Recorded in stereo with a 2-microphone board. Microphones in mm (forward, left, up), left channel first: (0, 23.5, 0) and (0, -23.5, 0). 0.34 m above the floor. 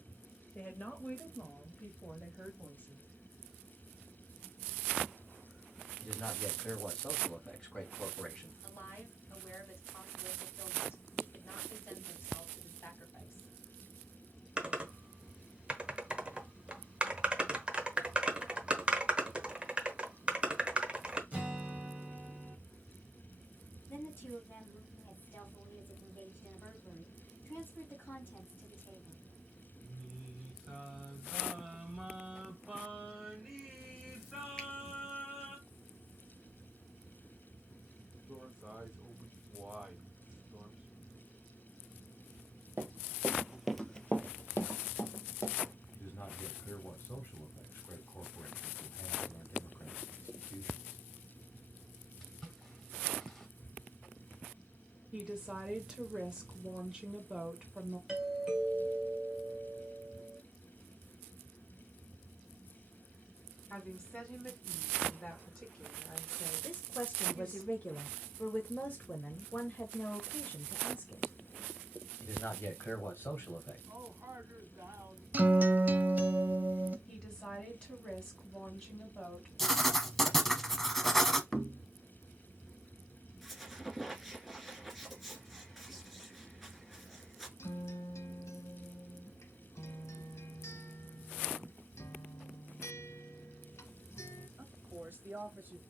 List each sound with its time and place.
0.6 s a woman speaking: 35° left (ahead or behind), 1.4 m
6.0 s a man speaking: 15° left (ahead or behind), 2.5 m
8.6 s a woman speaking: 55° left (ahead or behind), 2.5 m
14.6 s typing on a keyboard: 25° right (ahead or behind), 1.0 m
21.3 s a guitar: 20° right (ahead or behind), 1.4 m
23.9 s a woman speaking: 45° left (ahead or behind), 2.5 m
29.8 s singing: 5° right (ahead or behind), 2.5 m
34.6 s a finger snap: 15° left (ahead or behind), 1.1 m
38.3 s a man speaking: 20° right (ahead or behind), 1.6 m
42.8 s running footsteps: 50° right (ahead or behind), 0.9 m; by 45.7 s 80° left, 1.4 m
45.9 s a man speaking: 55° left (ahead or behind), 1.4 m
52.2 s a splash: 5° left (ahead or behind), 2.5 m
55.1 s a woman speaking: 15° right (ahead or behind), 1.2 m
58.1 s a doorbell: 10° right (ahead or behind), 1.3 m
63.7 s a woman speaking: 15° left (ahead or behind), 2.5 m
66.6 s a woman speaking: 30° left (ahead or behind), 1.0 m
72.2 s a man speaking: 55° left (ahead or behind), 2 m
73.9 s a man speaking: 65° right (ahead or behind), 1.8 m
75.3 s a guitar: 40° right (ahead or behind), 0.7 m
77.1 s a woman speaking: 20° left (ahead or behind), 2.5 m
79.6 s writing: 5° left (ahead or behind), 0.7 m
81.5 s knocking: 10° left (ahead or behind), 0.7 m
83.4 s a squeak: centre (ahead or behind), 1.5 m
87.6 s a guitar: 75° left (ahead or behind), 0.7 m
94.6 s a woman speaking: 45° right (ahead or behind), 1.3 m